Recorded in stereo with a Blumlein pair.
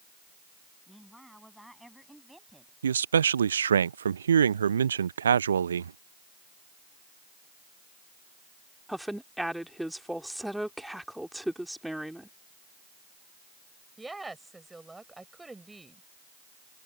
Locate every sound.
0.9 s a woman speaking: straight ahead; by 2.7 s 5° right
2.8 s a man speaking: 70° right
8.9 s a woman speaking: straight ahead
14.0 s a woman speaking: 5° right